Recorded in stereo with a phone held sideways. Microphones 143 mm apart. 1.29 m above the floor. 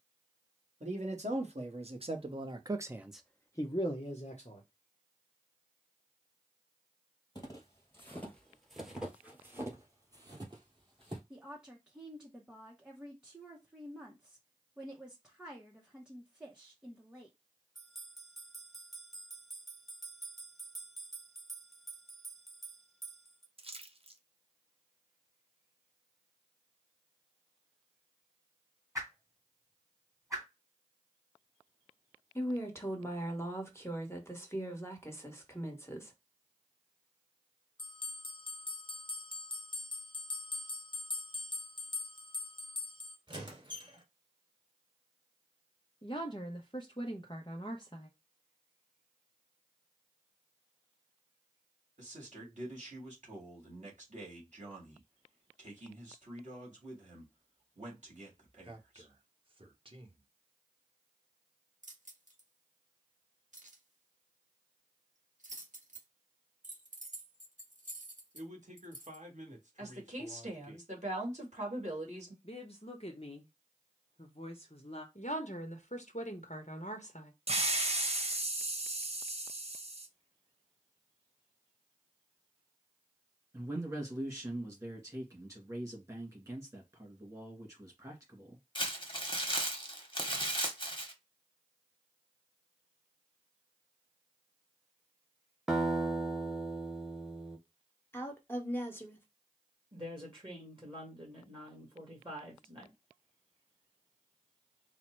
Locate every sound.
0.8 s a man speaking: 60° right (ahead or behind), 1.5 m; by 4.6 s 55° left (ahead or behind), 1.0 m
7.3 s footsteps: 30° left (ahead or behind), 1.4 m; by 11.2 s 40° right (ahead or behind), 1.9 m
11.3 s a woman speaking: 5° right (ahead or behind), 0.7 m
17.8 s a bell: centre (ahead or behind), 0.9 m
23.6 s a splash: 45° right (ahead or behind), 0.6 m
28.9 s a whoosh: 25° right (ahead or behind), 1.9 m
32.4 s a woman speaking: 20° left (ahead or behind), 1.2 m
37.8 s a bell: 35° left (ahead or behind), 0.6 m
43.3 s a squeak: 35° right (ahead or behind), 1.5 m
46.0 s a woman speaking: 35° left (ahead or behind), 0.7 m
52.0 s a man speaking: 65° right (ahead or behind), 2 m
58.6 s a man speaking: 40° right (ahead or behind), 1.2 m
61.8 s keys jangling: 65° right (ahead or behind), 1.4 m
66.6 s keys jangling: 70° right (ahead or behind), 1.0 m
68.3 s a man speaking: 65° right (ahead or behind), 1.4 m
69.8 s a woman speaking: 55° right (ahead or behind), 2 m
72.4 s a woman speaking: 50° left (ahead or behind), 0.7 m
75.2 s a woman speaking: 60° left (ahead or behind), 1.0 m
77.5 s a hiss: 50° right (ahead or behind), 1.0 m
83.5 s a man speaking: 25° right (ahead or behind), 2.0 m
88.8 s crumpling: 35° left (ahead or behind), 1.0 m
95.7 s a guitar: 5° right (ahead or behind), 0.8 m
98.1 s a woman speaking: 15° left (ahead or behind), 1.2 m
99.9 s a woman speaking: 40° right (ahead or behind), 1.6 m